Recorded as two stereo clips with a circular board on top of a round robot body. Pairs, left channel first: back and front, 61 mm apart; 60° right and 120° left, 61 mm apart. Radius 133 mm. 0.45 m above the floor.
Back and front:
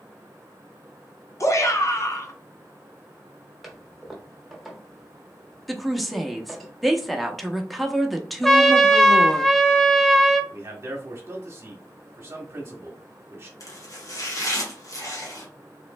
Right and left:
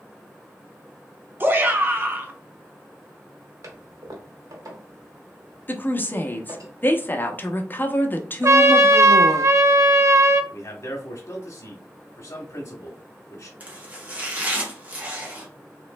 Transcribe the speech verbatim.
The Crusades. They set out to recover the tomb of the Lord. We have therefore still to seek for some principle which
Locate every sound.
1.4 s a shout: 170° left, 1.1 m
3.6 s a toilet flushing: 90° left, 1.1 m
5.7 s a woman speaking: 90° right, 1.0 m
8.4 s a trumpet: 100° left, 0.8 m
10.5 s a man speaking: 30° right, 1.1 m
13.6 s chopping: straight behind, 1.5 m